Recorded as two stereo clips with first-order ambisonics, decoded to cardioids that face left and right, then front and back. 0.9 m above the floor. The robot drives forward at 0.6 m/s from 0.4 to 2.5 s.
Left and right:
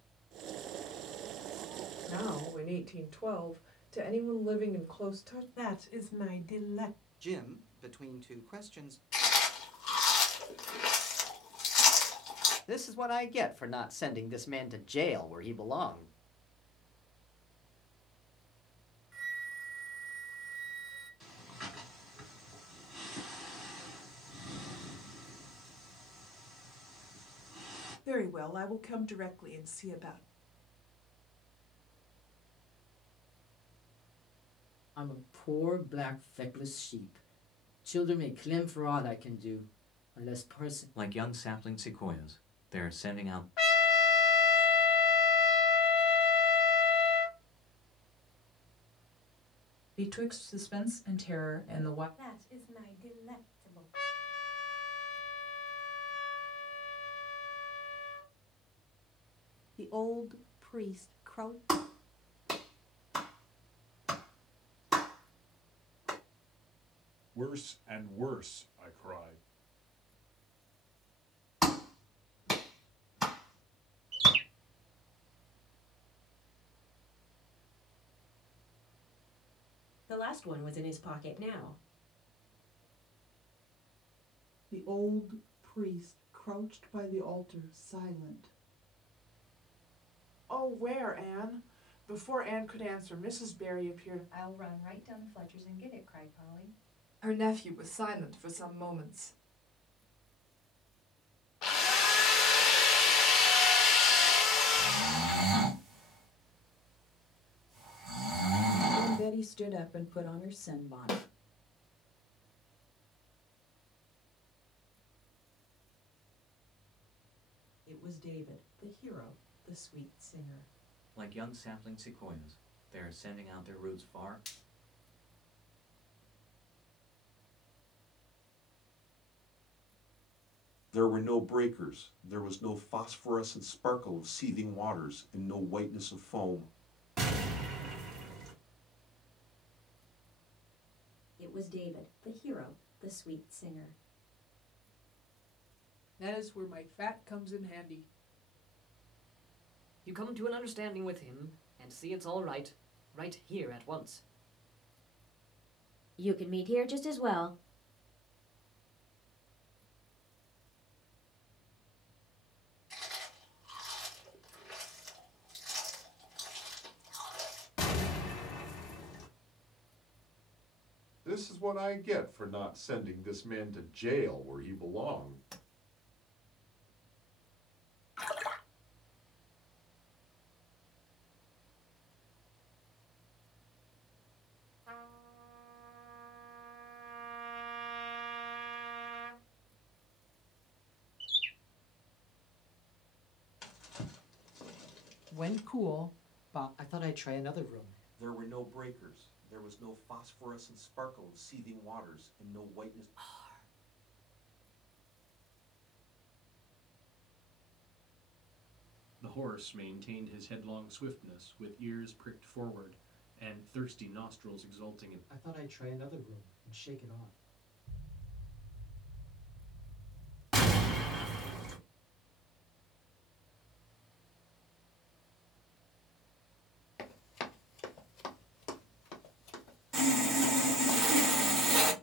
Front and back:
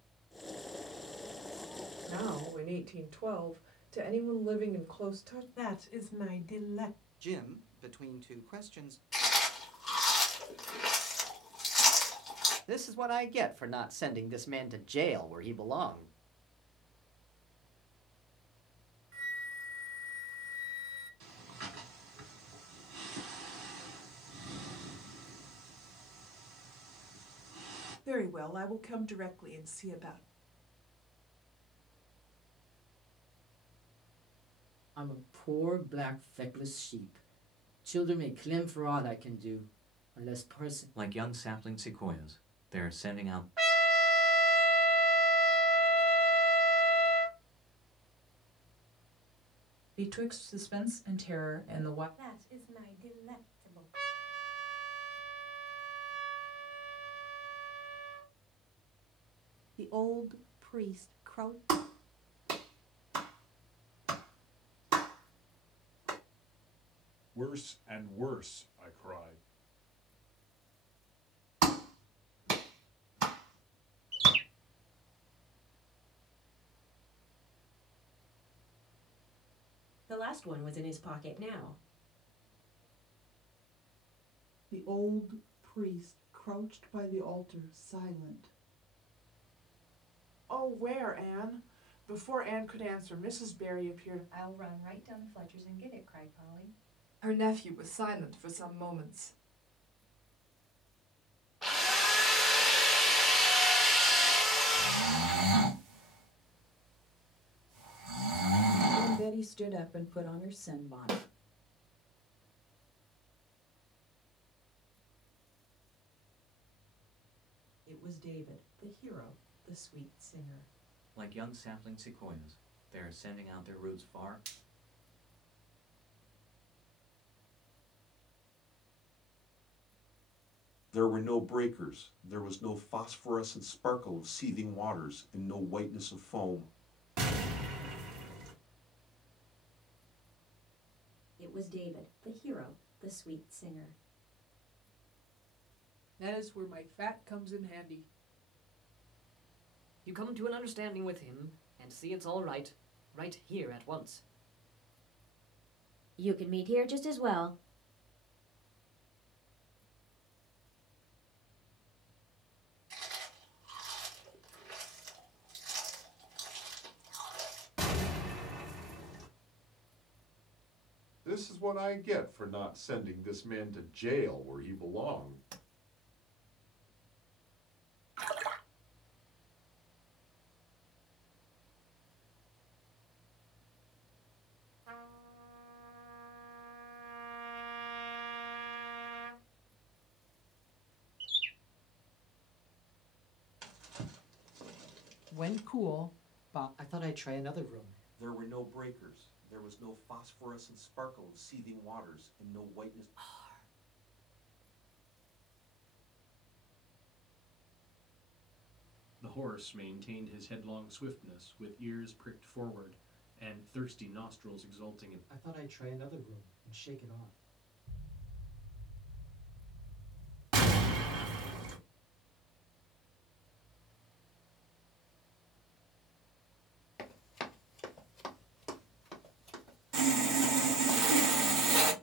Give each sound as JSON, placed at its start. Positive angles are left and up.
{"t": 2.1, "sound": "a woman speaking", "azimuth_deg": 180, "distance_m": 2.0}
{"t": 5.6, "sound": "a woman speaking", "azimuth_deg": 65, "distance_m": 1.0}
{"t": 7.2, "sound": "a man speaking", "azimuth_deg": -165, "distance_m": 0.5}
{"t": 9.1, "sound": "chewing", "azimuth_deg": 80, "distance_m": 0.9}
{"t": 12.7, "sound": "a man speaking", "azimuth_deg": 150, "distance_m": 0.6}
{"t": 19.1, "sound": "a flute", "azimuth_deg": -165, "distance_m": 0.8}
{"t": 21.2, "sound": "breathing", "azimuth_deg": 180, "distance_m": 2.5}
{"t": 28.1, "sound": "a woman speaking", "azimuth_deg": 100, "distance_m": 1.0}
{"t": 35.0, "sound": "a woman speaking", "azimuth_deg": 135, "distance_m": 0.7}
{"t": 41.0, "sound": "a man speaking", "azimuth_deg": 110, "distance_m": 0.6}
{"t": 43.6, "sound": "a trumpet", "azimuth_deg": 125, "distance_m": 1.6}
{"t": 50.0, "sound": "a woman speaking", "azimuth_deg": 180, "distance_m": 2.5}
{"t": 52.2, "sound": "a woman speaking", "azimuth_deg": 180, "distance_m": 2.5}
{"t": 53.9, "sound": "a trumpet", "azimuth_deg": 135, "distance_m": 1.5}
{"t": 59.8, "sound": "a woman speaking", "azimuth_deg": 170, "distance_m": 0.6}
{"t": 61.7, "sound": "a clap", "azimuth_deg": 180, "distance_m": 1.9}
{"t": 67.3, "sound": "a man speaking", "azimuth_deg": -120, "distance_m": 0.9}
{"t": 71.6, "sound": "a clap", "azimuth_deg": 180, "distance_m": 2.5}
{"t": 74.1, "sound": "a bird", "azimuth_deg": -145, "distance_m": 1.0}
{"t": 80.1, "sound": "a woman speaking", "azimuth_deg": 100, "distance_m": 1.5}
{"t": 84.7, "sound": "a woman speaking", "azimuth_deg": -155, "distance_m": 1.0}
{"t": 90.5, "sound": "a woman speaking", "azimuth_deg": -170, "distance_m": 1.2}
{"t": 94.3, "sound": "a woman speaking", "azimuth_deg": 155, "distance_m": 2.0}
{"t": 97.2, "sound": "a woman speaking", "azimuth_deg": -170, "distance_m": 1.3}
{"t": 101.6, "sound": "a drill", "azimuth_deg": 100, "distance_m": 0.9}
{"t": 104.7, "sound": "snoring", "azimuth_deg": -165, "distance_m": 1.9}
{"t": 108.9, "sound": "a woman speaking", "azimuth_deg": 85, "distance_m": 0.8}
{"t": 111.1, "sound": "a snare drum", "azimuth_deg": 150, "distance_m": 1.4}
{"t": 117.9, "sound": "a woman speaking", "azimuth_deg": 150, "distance_m": 1.9}
{"t": 121.2, "sound": "a man speaking", "azimuth_deg": -160, "distance_m": 1.1}
{"t": 124.5, "sound": "frying", "azimuth_deg": 160, "distance_m": 0.7}
{"t": 130.9, "sound": "a man speaking", "azimuth_deg": 55, "distance_m": 0.8}
{"t": 137.2, "sound": "an explosion", "azimuth_deg": -160, "distance_m": 1.5}
{"t": 141.4, "sound": "a woman speaking", "azimuth_deg": 125, "distance_m": 1.6}
{"t": 146.2, "sound": "a woman speaking", "azimuth_deg": 145, "distance_m": 0.9}
{"t": 150.1, "sound": "a man speaking", "azimuth_deg": -155, "distance_m": 0.8}
{"t": 156.2, "sound": "a woman speaking", "azimuth_deg": 170, "distance_m": 0.6}
{"t": 162.9, "sound": "chewing", "azimuth_deg": 170, "distance_m": 1.9}
{"t": 167.8, "sound": "an explosion", "azimuth_deg": 110, "distance_m": 1.4}
{"t": 171.2, "sound": "a man speaking", "azimuth_deg": -155, "distance_m": 1.5}
{"t": 175.5, "sound": "tapping", "azimuth_deg": 180, "distance_m": 0.8}
{"t": 178.2, "sound": "a splash", "azimuth_deg": 160, "distance_m": 0.5}
{"t": 184.9, "sound": "a trumpet", "azimuth_deg": -165, "distance_m": 1.0}
{"t": 191.2, "sound": "a bird", "azimuth_deg": -175, "distance_m": 2.0}
{"t": 193.6, "sound": "a drawer", "azimuth_deg": 145, "distance_m": 1.1}
{"t": 195.3, "sound": "a woman speaking", "azimuth_deg": 25, "distance_m": 0.6}
{"t": 196.8, "sound": "a man speaking", "azimuth_deg": 95, "distance_m": 0.7}
{"t": 198.2, "sound": "a man speaking", "azimuth_deg": -150, "distance_m": 1.3}
{"t": 203.2, "sound": "whispering", "azimuth_deg": -150, "distance_m": 0.6}
{"t": 209.2, "sound": "a man speaking", "azimuth_deg": -110, "distance_m": 1.0}
{"t": 215.3, "sound": "a man speaking", "azimuth_deg": 160, "distance_m": 1.7}
{"t": 217.9, "sound": "an explosion", "azimuth_deg": -165, "distance_m": 1.9}
{"t": 220.5, "sound": "an explosion", "azimuth_deg": 180, "distance_m": 1.9}
{"t": 227.0, "sound": "running footsteps", "azimuth_deg": 50, "distance_m": 1.2}
{"t": 229.9, "sound": "sawing", "azimuth_deg": -165, "distance_m": 1.5}